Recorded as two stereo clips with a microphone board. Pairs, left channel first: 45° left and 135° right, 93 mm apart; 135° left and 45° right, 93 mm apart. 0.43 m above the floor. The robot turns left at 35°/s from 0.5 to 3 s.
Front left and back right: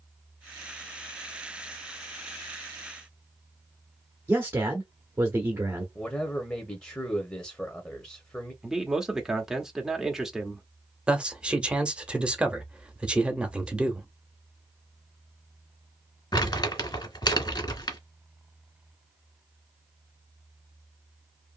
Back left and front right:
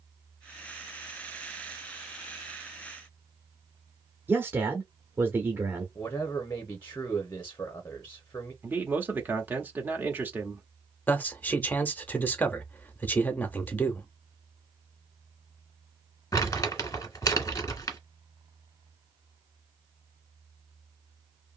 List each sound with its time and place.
4.3 s a man speaking: 95° right, 0.9 m
6.0 s a man speaking: 100° left, 0.9 m
8.6 s a man speaking: 60° right, 0.8 m
11.1 s a man speaking: 170° left, 0.7 m
16.3 s crumpling: 80° left, 1.3 m